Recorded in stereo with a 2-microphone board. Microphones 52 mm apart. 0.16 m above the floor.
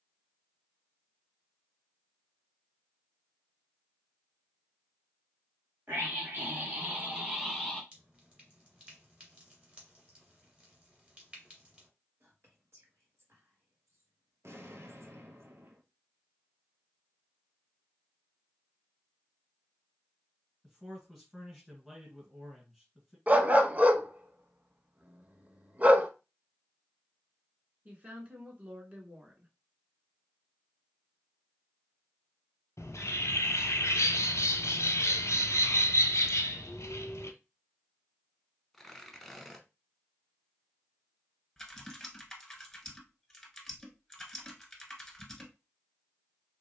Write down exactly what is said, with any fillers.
The fourth was furnished and lighted with orange. The fifth... He found him with Lord de Warenne.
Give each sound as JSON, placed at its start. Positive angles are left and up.
{"t": 5.9, "sound": "a scream", "side_deg": -55, "distance_m": 2.5}
{"t": 7.9, "sound": "dripping", "side_deg": -25, "distance_m": 2.0}
{"t": 12.2, "sound": "whispering", "side_deg": -60, "distance_m": 2.5}
{"t": 14.4, "sound": "an explosion", "side_deg": -65, "distance_m": 0.9}
{"t": 20.6, "sound": "a man speaking", "side_deg": 0, "distance_m": 1.4}
{"t": 23.3, "sound": "a dog barking", "side_deg": -35, "distance_m": 0.6}
{"t": 27.9, "sound": "a woman speaking", "side_deg": -30, "distance_m": 1.8}
{"t": 32.8, "sound": "a bird", "side_deg": 75, "distance_m": 0.8}
{"t": 38.7, "sound": "tearing paper", "side_deg": 0, "distance_m": 0.9}
{"t": 41.6, "sound": "typing on a keyboard", "side_deg": 5, "distance_m": 1.1}